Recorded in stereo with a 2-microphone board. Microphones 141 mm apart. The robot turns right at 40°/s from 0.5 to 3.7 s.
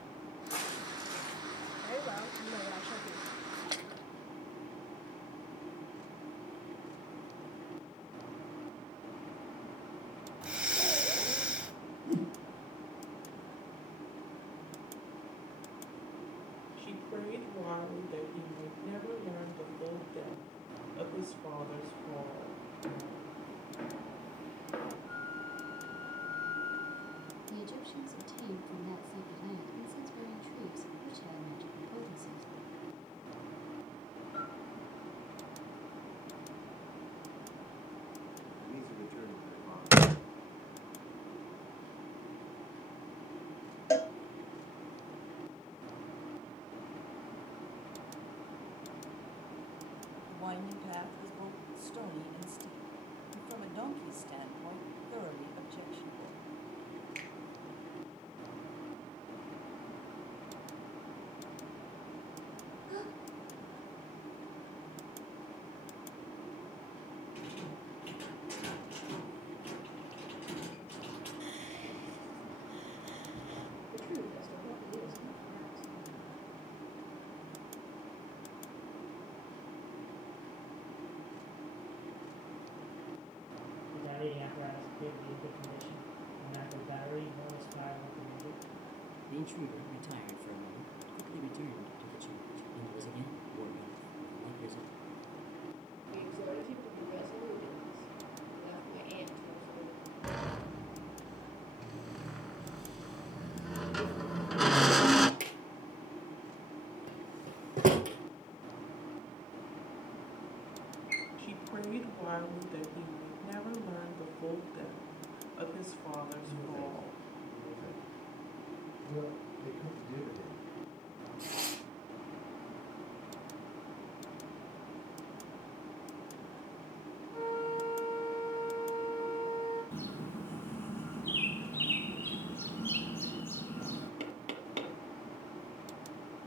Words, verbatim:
Very well. You know what I shall do. She prayed wildly that he might never learn the full depth of his father's horror. The Egyptians obtained from that sacred land incense-bearing trees, which had magical potencies. These are returning to their father. The winding path was both stony and steep, and from a donkey's standpoint, thoroughly objectionable. Apparatus appeared to be in good condition. An active battery, bonus power locomotive. The intruder retired for a moment, quickly returned to the charge, and was again warmed off with like result. We exhorted him to be resolute in this. Left my aunt to observe. She prayed wildly that he would never learn the full depth of his father's fall. Well, they come to do with it.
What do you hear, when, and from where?
0.5 s footsteps: 50° left (ahead or behind), 6 m; by 1.7 s 65° left (ahead or behind), 5 m
1.8 s a woman speaking: 20° left (ahead or behind), 1.0 m; by 3.3 s centre (ahead or behind), 1.0 m
3.5 s a splash: 30° right (ahead or behind), 1.4 m
10.4 s breathing: 10° right (ahead or behind), 1.2 m
12.1 s a whoosh: 60° right (ahead or behind), 5 m
16.8 s a woman speaking: 10° left (ahead or behind), 6 m
22.8 s footsteps: centre (ahead or behind), 3.5 m; by 25.0 s 15° left (ahead or behind), 2 m
25.1 s a flute: 10° left (ahead or behind), 4.5 m
27.5 s a woman speaking: 30° right (ahead or behind), 2.5 m
34.3 s a bell: 5° right (ahead or behind), 8 m
38.6 s a man speaking: 20° right (ahead or behind), 3.5 m
39.9 s a door slam: 15° right (ahead or behind), 0.6 m
43.9 s a cowbell: 20° left (ahead or behind), 0.9 m
50.3 s a woman speaking: 40° right (ahead or behind), 1.7 m
57.1 s a finger snap: 80° right, 4 m
62.9 s a gasp: 70° right (ahead or behind), 2.5 m
67.3 s a rattle: 10° right (ahead or behind), 7.5 m
71.4 s whispering: 55° right (ahead or behind), 2.0 m
73.9 s a woman speaking: 70° right (ahead or behind), 5 m
83.9 s a man speaking: 55° right (ahead or behind), 3.5 m
89.3 s a man speaking: 65° right (ahead or behind), 1.9 m
96.1 s a woman speaking: 75° right (ahead or behind), 5.5 m
100.2 s a sliding door: centre (ahead or behind), 0.7 m
105.4 s a drawer: 65° right (ahead or behind), 3.5 m
111.4 s a woman speaking: 10° left (ahead or behind), 1.8 m
116.4 s a man speaking: 15° left (ahead or behind), 6 m
121.4 s tearing paper: 80° right, 3 m
127.3 s a flute: 20° left (ahead or behind), 6.5 m
129.9 s a bird: 15° left (ahead or behind), 1.1 m
134.2 s knocking: 55° right (ahead or behind), 1.7 m